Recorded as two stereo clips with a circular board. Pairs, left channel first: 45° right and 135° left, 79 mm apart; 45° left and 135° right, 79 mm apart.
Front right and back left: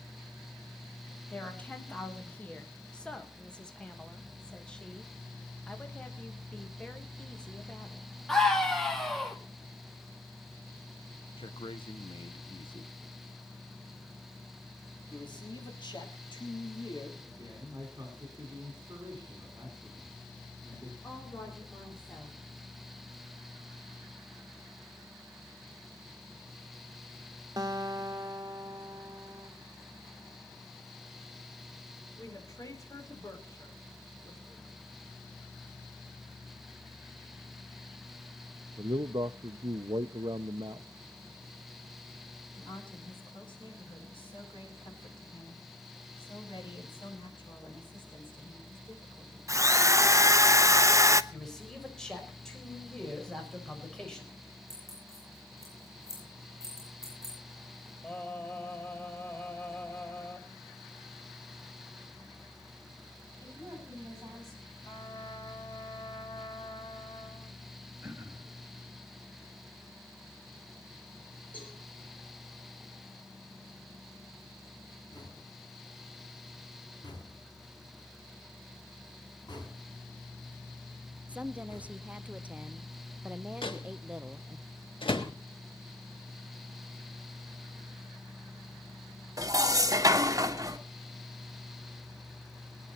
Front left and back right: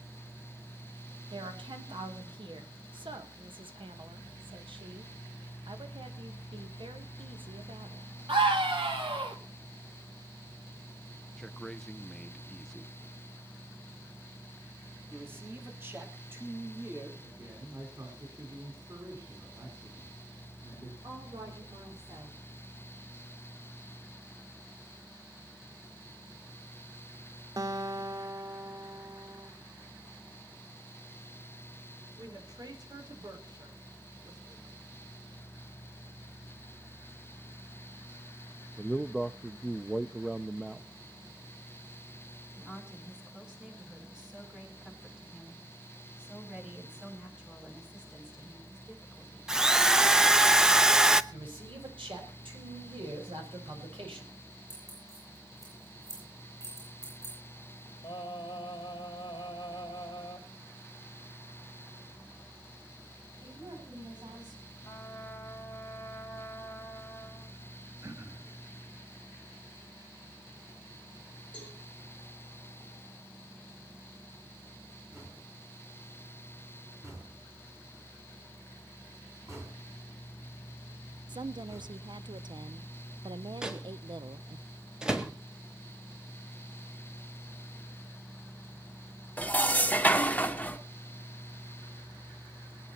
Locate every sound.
1.3 s a woman speaking: 120° right, 2.5 m
2.9 s a woman speaking: 125° right, 2 m
8.3 s a scream: 130° right, 3 m
11.4 s a man speaking: 40° right, 1.0 m
15.1 s a man speaking: 70° right, 3.5 m
17.2 s a man speaking: straight behind, 5 m
21.0 s a woman speaking: 110° right, 5 m
27.6 s a guitar: straight behind, 1.1 m
32.2 s a woman speaking: 95° right, 4 m
38.8 s a man speaking: 145° left, 0.5 m
42.5 s a woman speaking: 60° right, 7.5 m
49.5 s a drill: 145° left, 0.6 m
51.3 s a man speaking: 130° right, 5.5 m
54.7 s keys jangling: 175° right, 10 m
58.0 s singing: 25° left, 3.5 m
63.4 s a woman speaking: 170° right, 9 m
64.8 s a trumpet: 20° right, 2.5 m
68.0 s throat clearing: 175° right, 1.7 m
71.5 s a cowbell: 120° right, 9 m
75.1 s knocking: 80° right, 7.5 m
81.3 s a woman speaking: 150° right, 0.5 m
83.6 s a microwave: 55° right, 1.7 m
89.4 s dishes clattering: 110° left, 0.9 m